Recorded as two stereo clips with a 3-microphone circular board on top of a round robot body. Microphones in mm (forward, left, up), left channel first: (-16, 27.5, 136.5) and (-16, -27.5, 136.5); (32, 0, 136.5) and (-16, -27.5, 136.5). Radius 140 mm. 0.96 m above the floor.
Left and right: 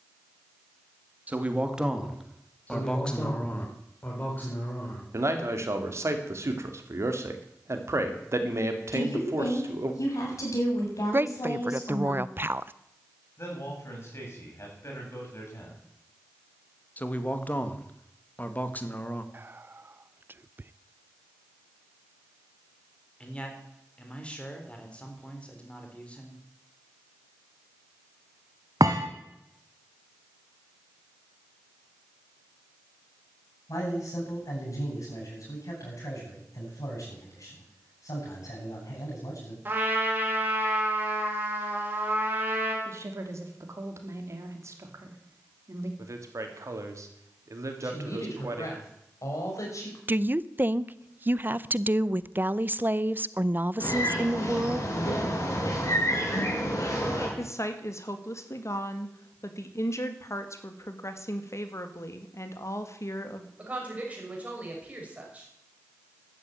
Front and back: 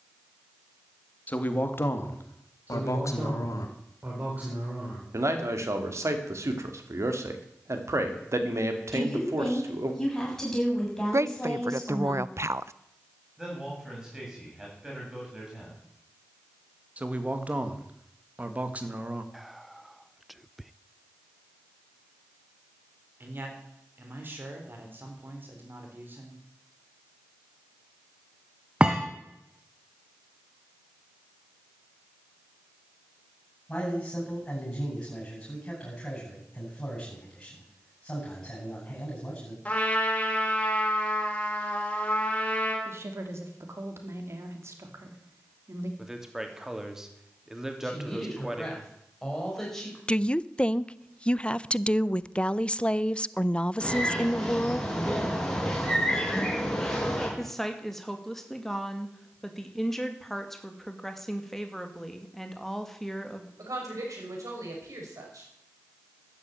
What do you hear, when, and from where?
1.3 s a man speaking: 30° right, 2.5 m; by 3.7 s 30° left, 3 m
2.7 s a man speaking: 150° left, 4.5 m
5.1 s a man speaking: 120° right, 2.5 m
8.9 s a woman speaking: 110° left, 7.5 m
11.1 s a woman speaking: 130° right, 0.5 m
13.4 s a man speaking: 130° left, 8 m
17.0 s a man speaking: 150° left, 1.9 m
19.3 s whispering: 60° right, 0.5 m
23.2 s a man speaking: 160° left, 4 m
28.8 s a thud: 85° right, 0.9 m
33.7 s a man speaking: 105° left, 9 m
39.6 s a trumpet: 30° right, 3.5 m
42.9 s a woman speaking: 120° right, 3 m
46.0 s a man speaking: 70° right, 3 m
47.8 s a woman speaking: 115° left, 6 m
50.1 s a woman speaking: 40° right, 0.7 m
53.8 s a bird: 115° left, 8 m
57.4 s a woman speaking: 115° left, 2 m
63.6 s a woman speaking: 150° right, 6 m